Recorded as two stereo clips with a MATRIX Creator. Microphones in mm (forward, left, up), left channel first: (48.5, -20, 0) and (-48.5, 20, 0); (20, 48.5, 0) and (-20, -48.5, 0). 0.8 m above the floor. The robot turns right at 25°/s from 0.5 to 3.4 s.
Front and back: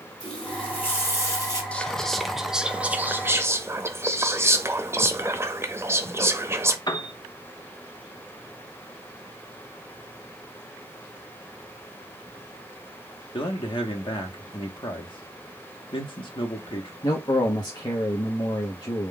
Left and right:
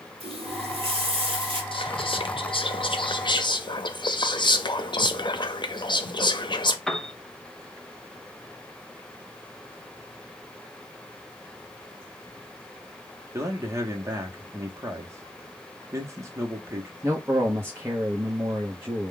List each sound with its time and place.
0.2 s a running tap: 105° right, 1.8 m; by 1.6 s 75° right, 1.8 m
1.7 s whispering: 55° left, 0.7 m; by 6.8 s 95° left, 0.7 m
6.9 s a piano: 15° right, 0.6 m
13.3 s a man speaking: 50° right, 1.2 m
17.0 s a man speaking: 55° right, 0.9 m